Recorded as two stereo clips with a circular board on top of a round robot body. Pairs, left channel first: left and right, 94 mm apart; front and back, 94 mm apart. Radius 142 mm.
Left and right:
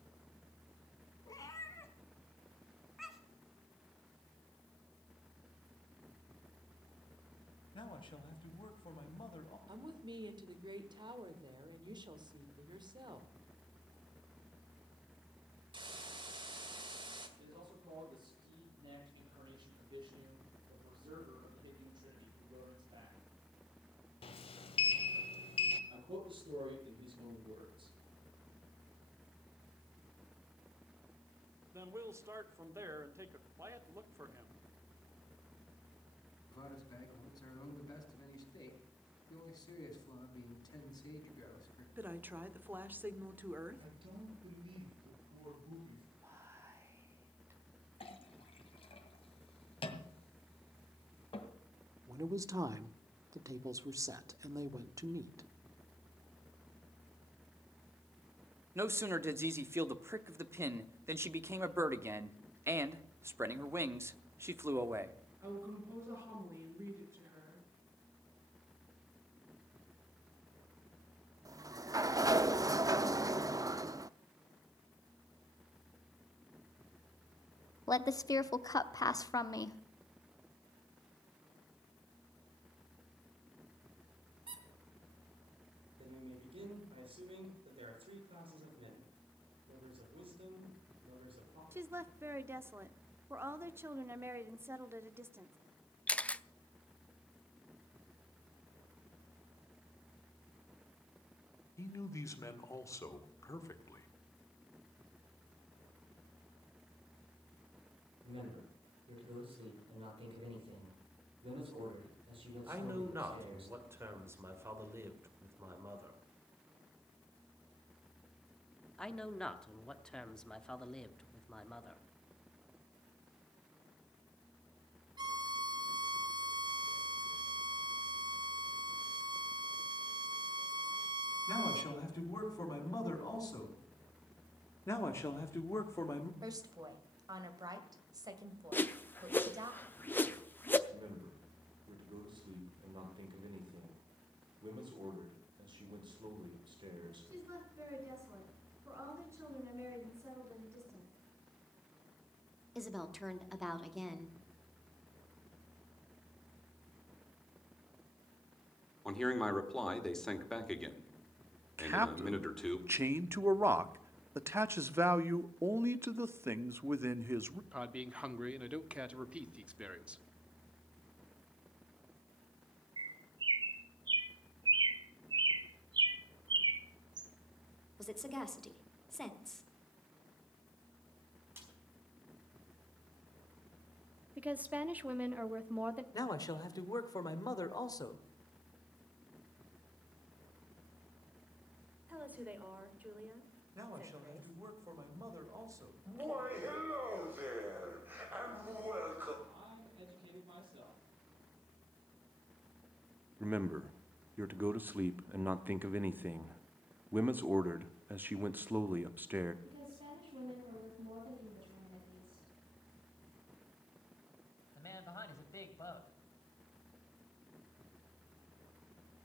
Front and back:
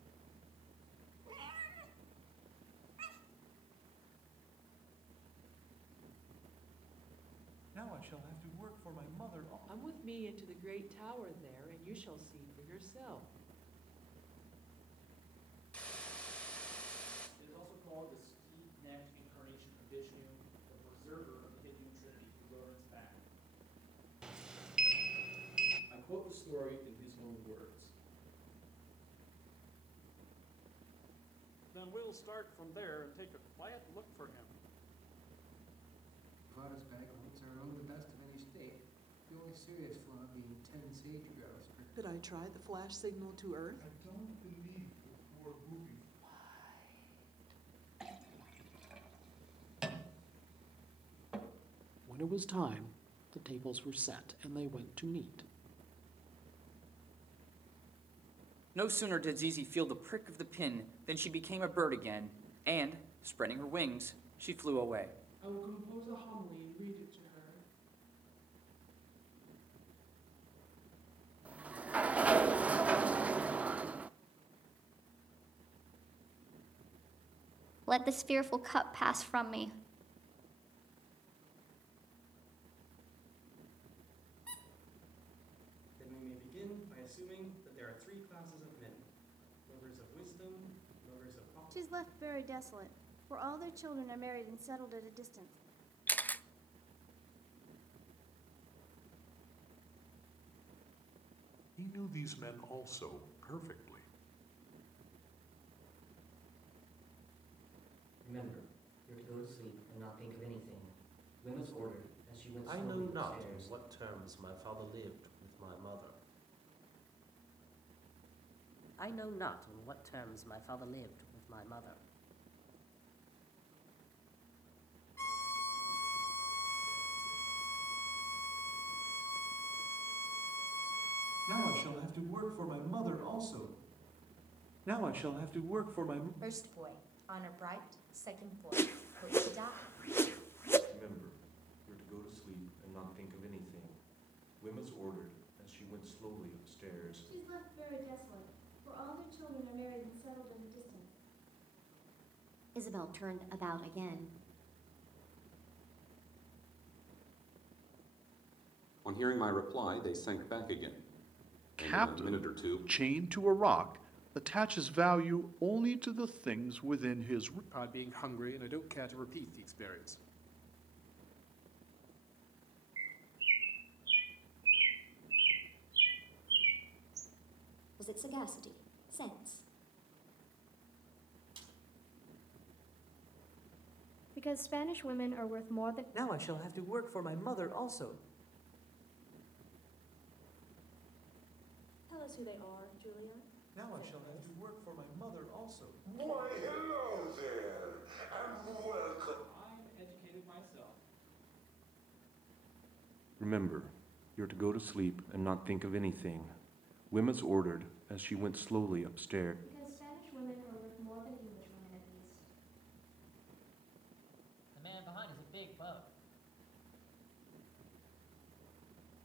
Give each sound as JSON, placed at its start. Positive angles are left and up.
{"t": 1.2, "sound": "a cat meowing", "azimuth_deg": 140, "distance_m": 1.2}
{"t": 7.7, "sound": "a man speaking", "azimuth_deg": 110, "distance_m": 2.5}
{"t": 9.7, "sound": "a woman speaking", "azimuth_deg": -105, "distance_m": 1.7}
{"t": 15.7, "sound": "a hiss", "azimuth_deg": -75, "distance_m": 2.5}
{"t": 17.4, "sound": "a man speaking", "azimuth_deg": -125, "distance_m": 10.0}
{"t": 24.2, "sound": "a sliding door", "azimuth_deg": 100, "distance_m": 0.9}
{"t": 25.9, "sound": "a man speaking", "azimuth_deg": -115, "distance_m": 7.5}
{"t": 31.7, "sound": "a man speaking", "azimuth_deg": -40, "distance_m": 1.6}
{"t": 36.5, "sound": "a man speaking", "azimuth_deg": 135, "distance_m": 4.5}
{"t": 42.0, "sound": "a woman speaking", "azimuth_deg": -155, "distance_m": 1.2}
{"t": 43.8, "sound": "a man speaking", "azimuth_deg": -115, "distance_m": 8.0}
{"t": 46.2, "sound": "whispering", "azimuth_deg": -150, "distance_m": 3.5}
{"t": 48.0, "sound": "a clink", "azimuth_deg": 95, "distance_m": 1.9}
{"t": 52.1, "sound": "a man speaking", "azimuth_deg": -115, "distance_m": 1.0}
{"t": 58.8, "sound": "a man speaking", "azimuth_deg": -135, "distance_m": 1.0}
{"t": 65.4, "sound": "a woman speaking", "azimuth_deg": -150, "distance_m": 8.0}
{"t": 71.5, "sound": "a sliding door", "azimuth_deg": -110, "distance_m": 0.6}
{"t": 77.9, "sound": "a woman speaking", "azimuth_deg": 95, "distance_m": 1.0}
{"t": 84.5, "sound": "a squeak", "azimuth_deg": -80, "distance_m": 2.5}
{"t": 86.0, "sound": "a man speaking", "azimuth_deg": -95, "distance_m": 7.0}
{"t": 91.7, "sound": "a woman speaking", "azimuth_deg": -140, "distance_m": 1.0}
{"t": 96.1, "sound": "a camera shutter", "azimuth_deg": 40, "distance_m": 0.6}
{"t": 101.8, "sound": "a man speaking", "azimuth_deg": 45, "distance_m": 1.9}
{"t": 108.2, "sound": "a man speaking", "azimuth_deg": -95, "distance_m": 8.5}
{"t": 112.7, "sound": "a man speaking", "azimuth_deg": -145, "distance_m": 2.0}
{"t": 119.0, "sound": "a man speaking", "azimuth_deg": 15, "distance_m": 1.1}
{"t": 125.2, "sound": "a violin", "azimuth_deg": -60, "distance_m": 1.1}
{"t": 131.5, "sound": "a man speaking", "azimuth_deg": 140, "distance_m": 4.5}
{"t": 134.9, "sound": "a man speaking", "azimuth_deg": 125, "distance_m": 1.5}
{"t": 136.4, "sound": "a woman speaking", "azimuth_deg": -130, "distance_m": 2.0}
{"t": 138.7, "sound": "a whoosh", "azimuth_deg": 40, "distance_m": 1.0}
{"t": 140.9, "sound": "a man speaking", "azimuth_deg": -95, "distance_m": 3.0}
{"t": 147.3, "sound": "a woman speaking", "azimuth_deg": -150, "distance_m": 6.0}
{"t": 152.8, "sound": "a woman speaking", "azimuth_deg": -175, "distance_m": 1.3}
{"t": 159.1, "sound": "a man speaking", "azimuth_deg": 10, "distance_m": 1.9}
{"t": 161.8, "sound": "a man speaking", "azimuth_deg": -115, "distance_m": 0.8}
{"t": 167.7, "sound": "a man speaking", "azimuth_deg": -25, "distance_m": 1.0}
{"t": 173.0, "sound": "a bird", "azimuth_deg": -130, "distance_m": 0.8}
{"t": 178.0, "sound": "a woman speaking", "azimuth_deg": 5, "distance_m": 1.9}
{"t": 181.6, "sound": "a snare drum", "azimuth_deg": -155, "distance_m": 5.0}
{"t": 184.4, "sound": "a woman speaking", "azimuth_deg": -35, "distance_m": 0.9}
{"t": 186.1, "sound": "a man speaking", "azimuth_deg": 50, "distance_m": 1.5}
{"t": 192.1, "sound": "a woman speaking", "azimuth_deg": -20, "distance_m": 2.0}
{"t": 193.8, "sound": "a man speaking", "azimuth_deg": -140, "distance_m": 3.0}
{"t": 196.1, "sound": "laughter", "azimuth_deg": -155, "distance_m": 2.0}
{"t": 199.4, "sound": "a man speaking", "azimuth_deg": -115, "distance_m": 9.5}
{"t": 203.4, "sound": "a man speaking", "azimuth_deg": -130, "distance_m": 0.8}
{"t": 209.6, "sound": "a woman speaking", "azimuth_deg": -95, "distance_m": 4.5}
{"t": 214.8, "sound": "a woman speaking", "azimuth_deg": 35, "distance_m": 2.5}